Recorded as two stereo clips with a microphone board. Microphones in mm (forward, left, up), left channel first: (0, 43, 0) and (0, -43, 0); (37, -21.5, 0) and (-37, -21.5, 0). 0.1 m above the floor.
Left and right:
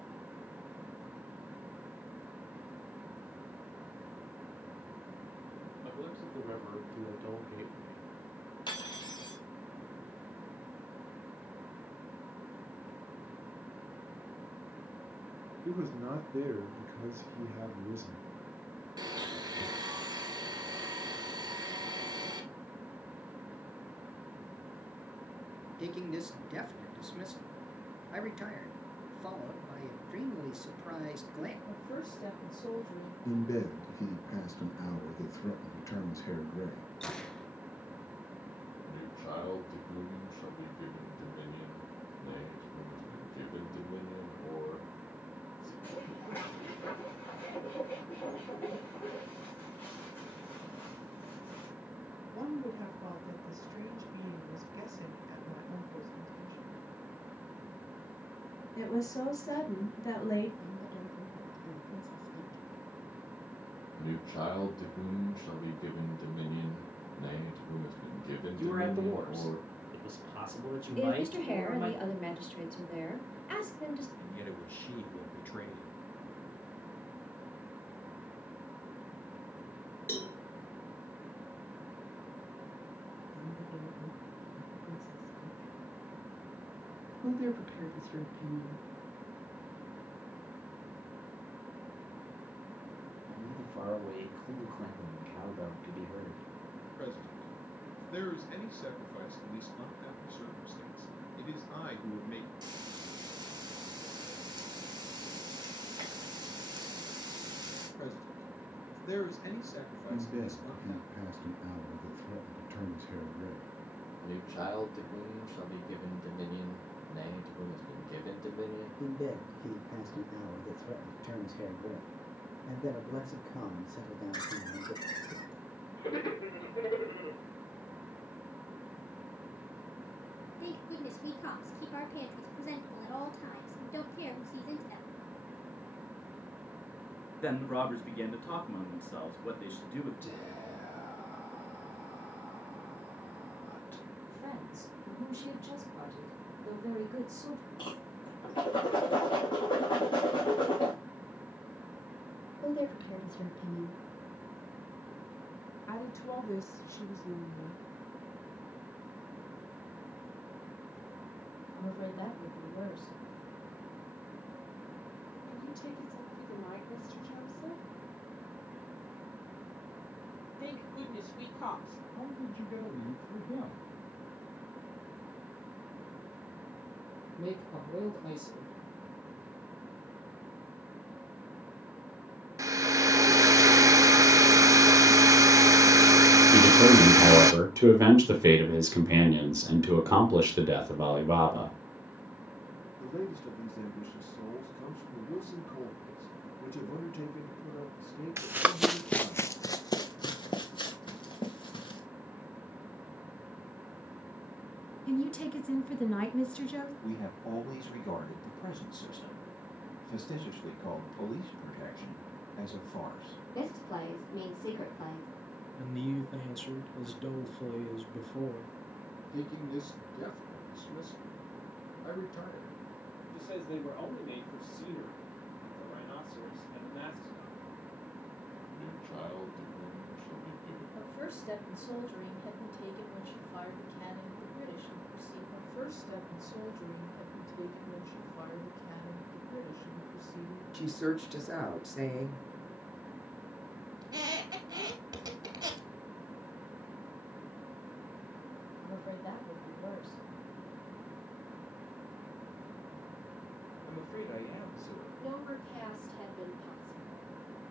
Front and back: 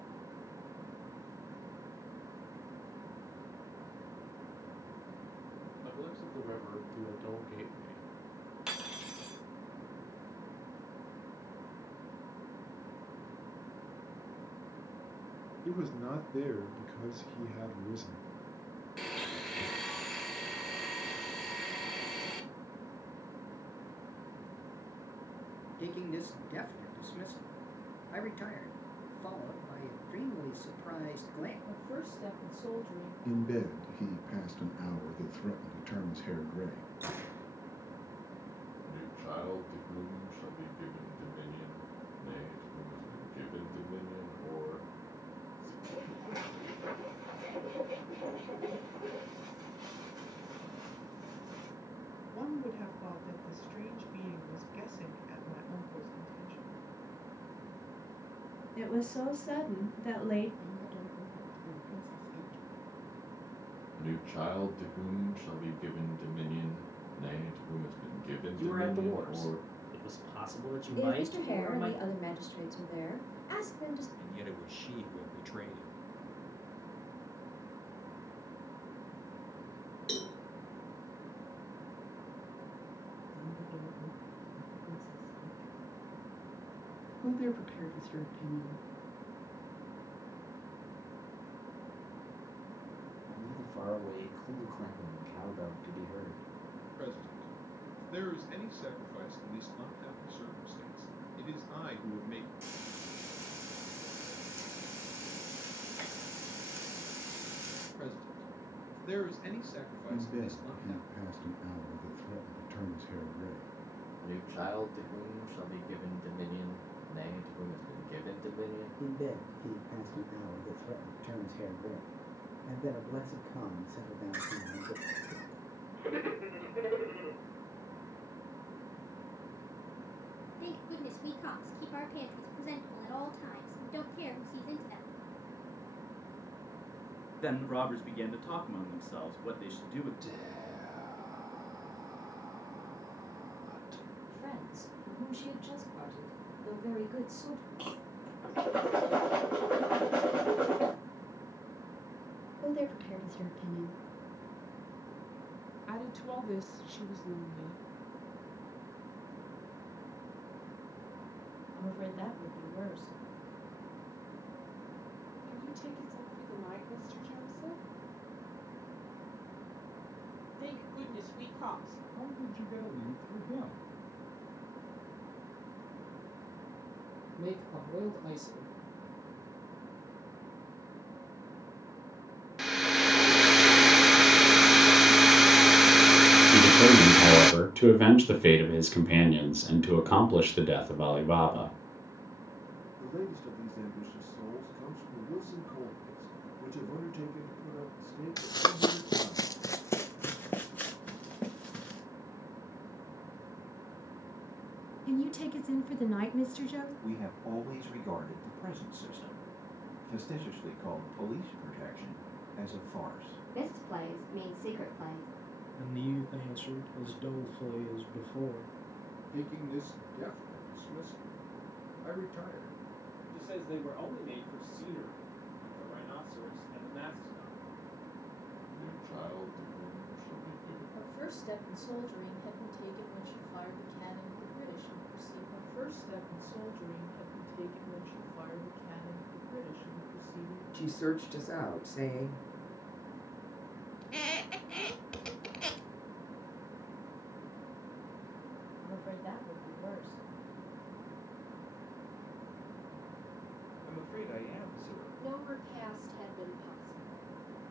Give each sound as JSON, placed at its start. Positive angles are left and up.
{"t": 5.8, "sound": "a man speaking", "azimuth_deg": -155, "distance_m": 3.0}
{"t": 8.7, "sound": "cutlery clinking", "azimuth_deg": 100, "distance_m": 1.9}
{"t": 15.7, "sound": "a man speaking", "azimuth_deg": -110, "distance_m": 1.2}
{"t": 19.0, "sound": "a blender", "azimuth_deg": -90, "distance_m": 1.2}
{"t": 25.8, "sound": "a man speaking", "azimuth_deg": -20, "distance_m": 1.2}
{"t": 31.7, "sound": "a woman speaking", "azimuth_deg": 115, "distance_m": 2.5}
{"t": 33.2, "sound": "a man speaking", "azimuth_deg": 75, "distance_m": 1.7}
{"t": 37.0, "sound": "a gunshot", "azimuth_deg": 165, "distance_m": 0.7}
{"t": 38.9, "sound": "a man speaking", "azimuth_deg": 130, "distance_m": 3.0}
{"t": 45.8, "sound": "dishes clattering", "azimuth_deg": 155, "distance_m": 3.5}
{"t": 52.3, "sound": "a woman speaking", "azimuth_deg": -120, "distance_m": 2.5}
{"t": 58.8, "sound": "a woman speaking", "azimuth_deg": 70, "distance_m": 1.7}
{"t": 60.6, "sound": "a woman speaking", "azimuth_deg": 115, "distance_m": 2.5}
{"t": 64.0, "sound": "a man speaking", "azimuth_deg": 105, "distance_m": 2.5}
{"t": 68.6, "sound": "a man speaking", "azimuth_deg": -145, "distance_m": 3.0}
{"t": 71.0, "sound": "a woman speaking", "azimuth_deg": 15, "distance_m": 2.0}
{"t": 74.2, "sound": "a man speaking", "azimuth_deg": 90, "distance_m": 1.3}
{"t": 80.1, "sound": "a cowbell", "azimuth_deg": 70, "distance_m": 1.8}
{"t": 83.3, "sound": "a woman speaking", "azimuth_deg": 145, "distance_m": 3.5}
{"t": 87.2, "sound": "a woman speaking", "azimuth_deg": -55, "distance_m": 1.2}
{"t": 93.3, "sound": "a man speaking", "azimuth_deg": -160, "distance_m": 2.5}
{"t": 97.0, "sound": "a man speaking", "azimuth_deg": 135, "distance_m": 1.5}
{"t": 102.6, "sound": "frying", "azimuth_deg": -125, "distance_m": 2.0}
{"t": 108.0, "sound": "a man speaking", "azimuth_deg": 65, "distance_m": 1.7}
{"t": 110.1, "sound": "a man speaking", "azimuth_deg": -140, "distance_m": 1.4}
{"t": 114.2, "sound": "a man speaking", "azimuth_deg": 135, "distance_m": 3.5}
{"t": 119.0, "sound": "a man speaking", "azimuth_deg": 130, "distance_m": 3.5}
{"t": 124.3, "sound": "laughter", "azimuth_deg": 120, "distance_m": 2.5}
{"t": 130.6, "sound": "a woman speaking", "azimuth_deg": 45, "distance_m": 1.9}
{"t": 137.4, "sound": "a man speaking", "azimuth_deg": 50, "distance_m": 1.7}
{"t": 140.2, "sound": "whispering", "azimuth_deg": 155, "distance_m": 3.0}
{"t": 144.3, "sound": "a woman speaking", "azimuth_deg": -130, "distance_m": 1.9}
{"t": 147.8, "sound": "a whoosh", "azimuth_deg": 110, "distance_m": 3.5}
{"t": 152.6, "sound": "a woman speaking", "azimuth_deg": 80, "distance_m": 3.0}
{"t": 155.9, "sound": "a woman speaking", "azimuth_deg": 95, "distance_m": 1.3}
{"t": 161.8, "sound": "a woman speaking", "azimuth_deg": 100, "distance_m": 2.5}
{"t": 165.5, "sound": "a woman speaking", "azimuth_deg": 110, "distance_m": 4.0}
{"t": 170.6, "sound": "a woman speaking", "azimuth_deg": 165, "distance_m": 4.0}
{"t": 172.1, "sound": "a man speaking", "azimuth_deg": 155, "distance_m": 4.5}
{"t": 177.4, "sound": "a man speaking", "azimuth_deg": 170, "distance_m": 2.5}
{"t": 182.6, "sound": "a hair dryer", "azimuth_deg": -95, "distance_m": 0.5}
{"t": 186.5, "sound": "a man speaking", "azimuth_deg": -130, "distance_m": 2.0}
{"t": 193.0, "sound": "a man speaking", "azimuth_deg": 145, "distance_m": 2.5}
{"t": 198.4, "sound": "running footsteps", "azimuth_deg": -30, "distance_m": 0.6}
{"t": 205.1, "sound": "a woman speaking", "azimuth_deg": 45, "distance_m": 1.1}
{"t": 207.0, "sound": "a man speaking", "azimuth_deg": 120, "distance_m": 3.5}
{"t": 213.6, "sound": "a woman speaking", "azimuth_deg": 130, "distance_m": 3.0}
{"t": 215.8, "sound": "a man speaking", "azimuth_deg": 10, "distance_m": 1.2}
{"t": 219.3, "sound": "a man speaking", "azimuth_deg": 125, "distance_m": 3.5}
{"t": 223.3, "sound": "a man speaking", "azimuth_deg": 110, "distance_m": 4.0}
{"t": 228.7, "sound": "a man speaking", "azimuth_deg": 170, "distance_m": 2.5}
{"t": 230.9, "sound": "a woman speaking", "azimuth_deg": 35, "distance_m": 2.0}
{"t": 235.5, "sound": "a woman speaking", "azimuth_deg": 130, "distance_m": 2.5}
{"t": 240.7, "sound": "a woman speaking", "azimuth_deg": -10, "distance_m": 1.4}
{"t": 244.0, "sound": "a squeak", "azimuth_deg": -80, "distance_m": 1.3}
{"t": 248.8, "sound": "a woman speaking", "azimuth_deg": 120, "distance_m": 4.0}
{"t": 253.8, "sound": "a man speaking", "azimuth_deg": 50, "distance_m": 2.0}
{"t": 255.2, "sound": "a woman speaking", "azimuth_deg": 165, "distance_m": 4.0}